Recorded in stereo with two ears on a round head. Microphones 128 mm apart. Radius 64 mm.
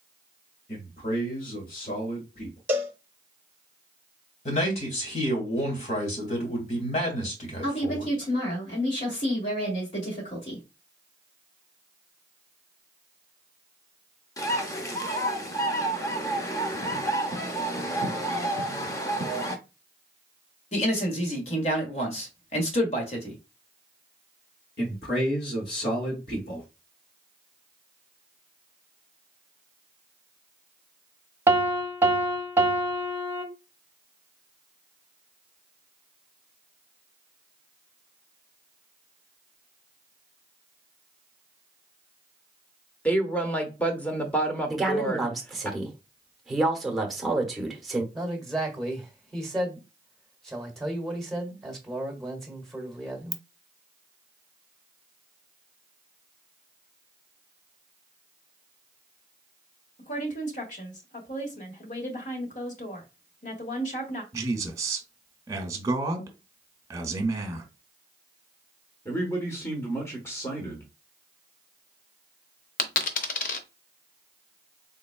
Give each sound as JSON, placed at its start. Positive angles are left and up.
{"t": 0.7, "sound": "a man speaking", "side_deg": 60, "distance_m": 1.6}
{"t": 2.7, "sound": "a cowbell", "side_deg": -15, "distance_m": 1.1}
{"t": 4.5, "sound": "a man speaking", "side_deg": 50, "distance_m": 2.0}
{"t": 7.6, "sound": "a woman speaking", "side_deg": 50, "distance_m": 1.9}
{"t": 14.4, "sound": "a bird", "side_deg": 20, "distance_m": 0.7}
{"t": 20.7, "sound": "a man speaking", "side_deg": 45, "distance_m": 1.4}
{"t": 24.8, "sound": "a man speaking", "side_deg": 70, "distance_m": 2.5}
{"t": 31.5, "sound": "a piano", "side_deg": -15, "distance_m": 1.0}
{"t": 43.0, "sound": "a woman speaking", "side_deg": 10, "distance_m": 0.8}
{"t": 44.7, "sound": "a woman speaking", "side_deg": 0, "distance_m": 1.0}
{"t": 48.1, "sound": "a man speaking", "side_deg": 5, "distance_m": 1.3}
{"t": 53.3, "sound": "a ringtone", "side_deg": 0, "distance_m": 0.5}
{"t": 60.0, "sound": "a woman speaking", "side_deg": 55, "distance_m": 1.5}
{"t": 64.3, "sound": "a man speaking", "side_deg": -25, "distance_m": 1.1}
{"t": 69.0, "sound": "a man speaking", "side_deg": 15, "distance_m": 1.1}
{"t": 72.8, "sound": "a dropped coin", "side_deg": 60, "distance_m": 0.7}